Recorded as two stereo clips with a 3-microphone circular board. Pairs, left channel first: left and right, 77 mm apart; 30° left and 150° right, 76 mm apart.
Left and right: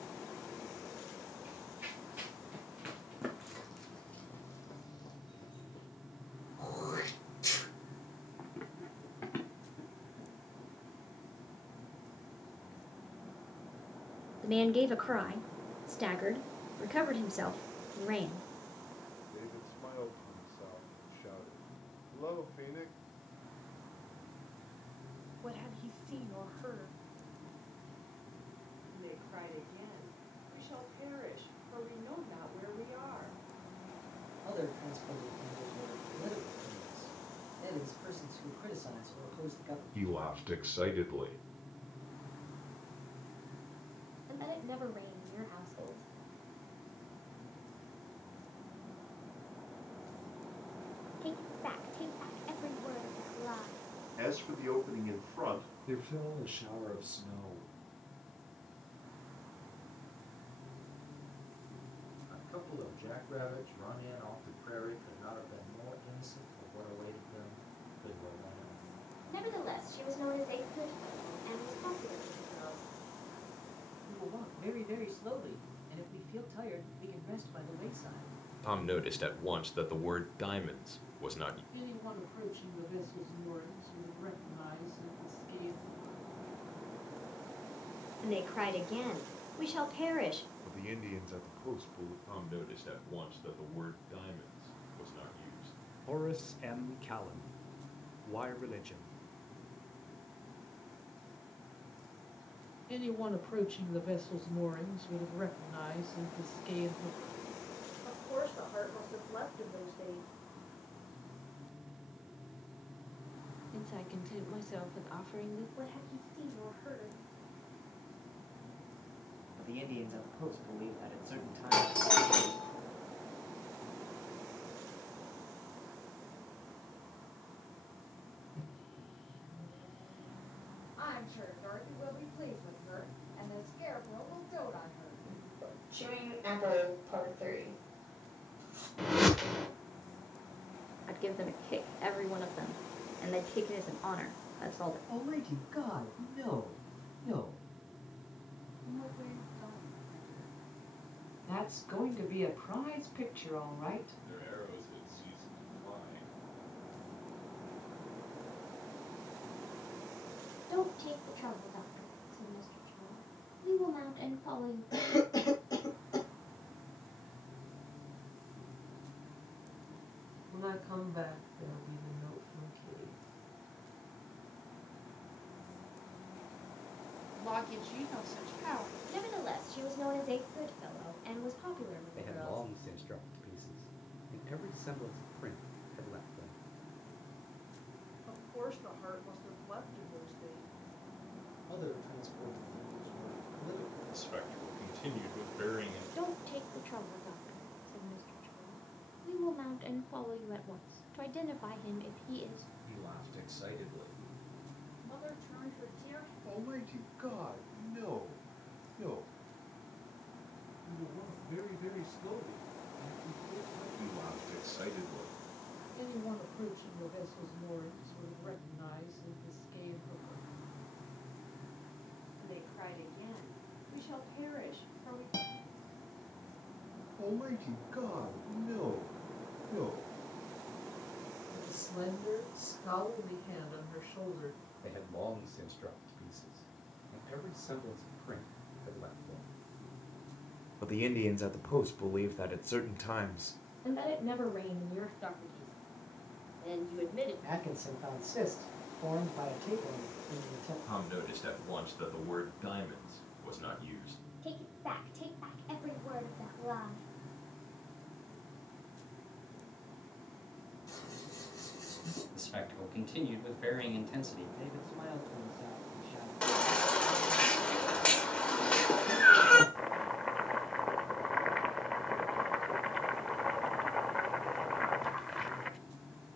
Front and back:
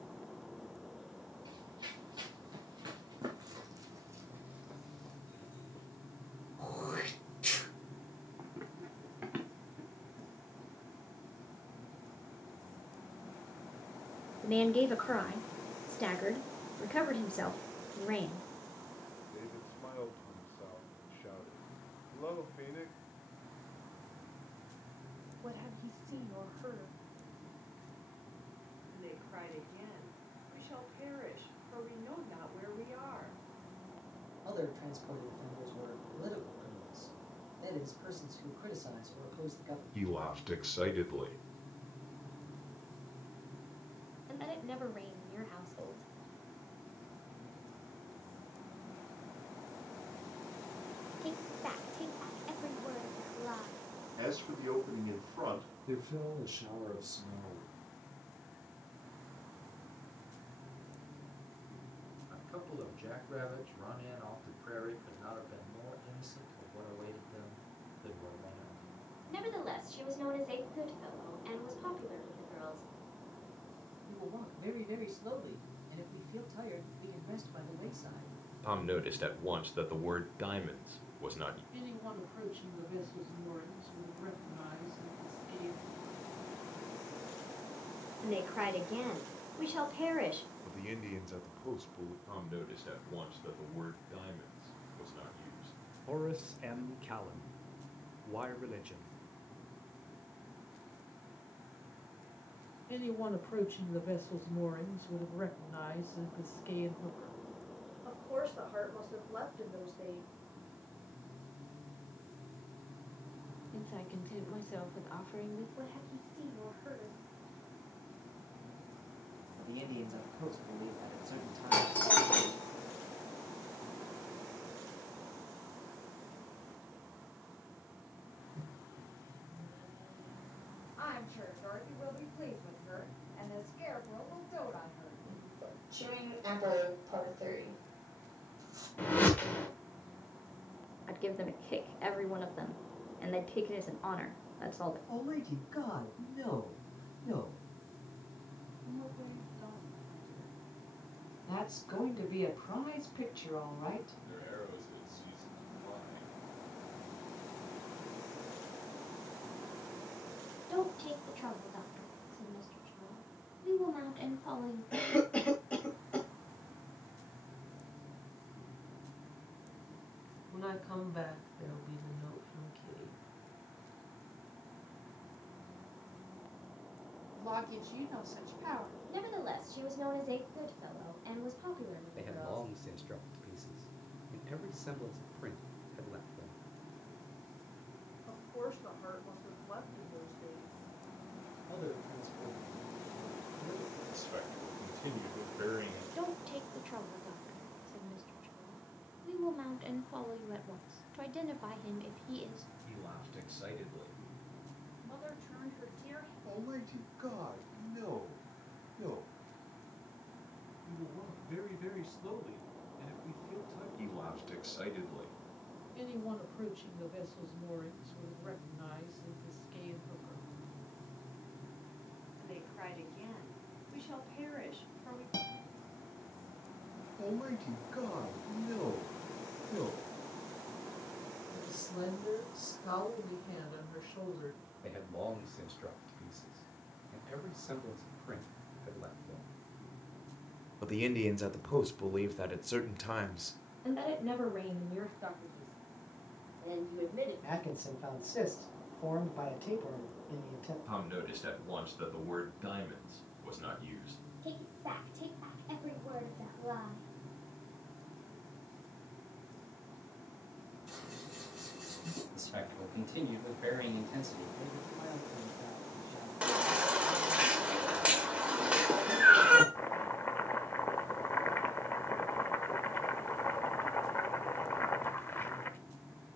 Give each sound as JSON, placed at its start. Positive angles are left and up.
{"t": 1.4, "sound": "running footsteps", "azimuth_deg": -155, "distance_m": 3.5}
{"t": 6.6, "sound": "throat clearing", "azimuth_deg": 100, "distance_m": 1.7}
{"t": 8.4, "sound": "running footsteps", "azimuth_deg": 170, "distance_m": 1.2}
{"t": 14.4, "sound": "a woman speaking", "azimuth_deg": -20, "distance_m": 0.8}
{"t": 19.3, "sound": "a man speaking", "azimuth_deg": 75, "distance_m": 1.1}
{"t": 25.4, "sound": "a woman speaking", "azimuth_deg": -165, "distance_m": 1.2}
{"t": 28.9, "sound": "a woman speaking", "azimuth_deg": -105, "distance_m": 2.5}
{"t": 34.5, "sound": "a man speaking", "azimuth_deg": -140, "distance_m": 2.5}
{"t": 39.9, "sound": "a man speaking", "azimuth_deg": -70, "distance_m": 1.1}
{"t": 44.3, "sound": "a woman speaking", "azimuth_deg": -65, "distance_m": 1.4}
{"t": 51.2, "sound": "a woman speaking", "azimuth_deg": 130, "distance_m": 0.8}
{"t": 54.2, "sound": "a man speaking", "azimuth_deg": -145, "distance_m": 2.5}
{"t": 55.9, "sound": "a man speaking", "azimuth_deg": -160, "distance_m": 2.5}
{"t": 62.3, "sound": "a man speaking", "azimuth_deg": 135, "distance_m": 3.5}
{"t": 69.3, "sound": "a woman speaking", "azimuth_deg": 130, "distance_m": 3.5}
{"t": 74.1, "sound": "a man speaking", "azimuth_deg": -145, "distance_m": 2.5}
{"t": 78.6, "sound": "a man speaking", "azimuth_deg": 170, "distance_m": 0.8}
{"t": 81.7, "sound": "a man speaking", "azimuth_deg": 135, "distance_m": 3.0}
{"t": 88.2, "sound": "a woman speaking", "azimuth_deg": -160, "distance_m": 1.4}
{"t": 90.7, "sound": "a man speaking", "azimuth_deg": -75, "distance_m": 0.9}
{"t": 92.2, "sound": "a man speaking", "azimuth_deg": 150, "distance_m": 1.4}
{"t": 96.1, "sound": "a man speaking", "azimuth_deg": 160, "distance_m": 0.9}
{"t": 102.9, "sound": "a man speaking", "azimuth_deg": 20, "distance_m": 1.0}
{"t": 108.0, "sound": "a woman speaking", "azimuth_deg": 135, "distance_m": 1.7}
{"t": 113.7, "sound": "a woman speaking", "azimuth_deg": 25, "distance_m": 0.8}
{"t": 115.8, "sound": "a woman speaking", "azimuth_deg": 165, "distance_m": 1.2}
{"t": 119.6, "sound": "a man speaking", "azimuth_deg": -155, "distance_m": 2.0}
{"t": 121.7, "sound": "a doorbell", "azimuth_deg": 35, "distance_m": 1.6}
{"t": 128.6, "sound": "a microwave", "azimuth_deg": 170, "distance_m": 2.0}
{"t": 131.0, "sound": "a woman speaking", "azimuth_deg": 75, "distance_m": 2.0}
{"t": 135.2, "sound": "chewing", "azimuth_deg": -145, "distance_m": 1.7}
{"t": 139.0, "sound": "a whoosh", "azimuth_deg": -5, "distance_m": 1.3}
{"t": 141.1, "sound": "a woman speaking", "azimuth_deg": 60, "distance_m": 0.8}
{"t": 145.1, "sound": "a man speaking", "azimuth_deg": -10, "distance_m": 2.5}
{"t": 148.8, "sound": "a woman speaking", "azimuth_deg": -160, "distance_m": 3.0}
{"t": 151.5, "sound": "a woman speaking", "azimuth_deg": 25, "distance_m": 3.0}
{"t": 154.3, "sound": "a man speaking", "azimuth_deg": 45, "distance_m": 3.0}
{"t": 160.7, "sound": "a woman speaking", "azimuth_deg": 115, "distance_m": 3.0}
{"t": 164.9, "sound": "a cough", "azimuth_deg": 100, "distance_m": 1.8}
{"t": 170.5, "sound": "a woman speaking", "azimuth_deg": -60, "distance_m": 3.0}
{"t": 177.4, "sound": "a woman speaking", "azimuth_deg": 175, "distance_m": 2.0}
{"t": 179.1, "sound": "a woman speaking", "azimuth_deg": -170, "distance_m": 2.0}
{"t": 182.2, "sound": "a man speaking", "azimuth_deg": 130, "distance_m": 0.8}
{"t": 188.3, "sound": "a woman speaking", "azimuth_deg": -5, "distance_m": 1.9}
{"t": 191.7, "sound": "a man speaking", "azimuth_deg": 75, "distance_m": 1.9}
{"t": 194.1, "sound": "a man speaking", "azimuth_deg": 175, "distance_m": 2.0}
{"t": 196.2, "sound": "a woman speaking", "azimuth_deg": 140, "distance_m": 1.0}
{"t": 202.8, "sound": "a man speaking", "azimuth_deg": -85, "distance_m": 2.5}
{"t": 205.0, "sound": "a woman speaking", "azimuth_deg": 110, "distance_m": 2.0}
{"t": 206.4, "sound": "a man speaking", "azimuth_deg": -150, "distance_m": 1.4}
{"t": 210.9, "sound": "a man speaking", "azimuth_deg": 120, "distance_m": 3.0}
{"t": 214.0, "sound": "a man speaking", "azimuth_deg": -55, "distance_m": 2.0}
{"t": 215.9, "sound": "a man speaking", "azimuth_deg": 120, "distance_m": 1.3}
{"t": 222.4, "sound": "a woman speaking", "azimuth_deg": 110, "distance_m": 2.5}
{"t": 225.3, "sound": "a guitar", "azimuth_deg": 60, "distance_m": 0.9}
{"t": 227.2, "sound": "a man speaking", "azimuth_deg": -55, "distance_m": 1.5}
{"t": 231.5, "sound": "a woman speaking", "azimuth_deg": 35, "distance_m": 3.5}
{"t": 234.8, "sound": "a man speaking", "azimuth_deg": 110, "distance_m": 2.5}
{"t": 240.8, "sound": "a man speaking", "azimuth_deg": 120, "distance_m": 0.9}
{"t": 243.8, "sound": "a woman speaking", "azimuth_deg": 115, "distance_m": 1.8}
{"t": 245.2, "sound": "a man speaking", "azimuth_deg": 170, "distance_m": 1.8}
{"t": 247.4, "sound": "a man speaking", "azimuth_deg": -35, "distance_m": 2.5}
{"t": 250.8, "sound": "a man speaking", "azimuth_deg": 145, "distance_m": 3.0}
{"t": 254.4, "sound": "a woman speaking", "azimuth_deg": -170, "distance_m": 2.5}
{"t": 260.9, "sound": "scissors", "azimuth_deg": 125, "distance_m": 3.5}
{"t": 262.3, "sound": "a man speaking", "azimuth_deg": 170, "distance_m": 2.5}
{"t": 264.6, "sound": "a man speaking", "azimuth_deg": -10, "distance_m": 2.5}
{"t": 266.4, "sound": "a baby crying", "azimuth_deg": 150, "distance_m": 0.8}
{"t": 269.8, "sound": "chopping", "azimuth_deg": 0, "distance_m": 0.6}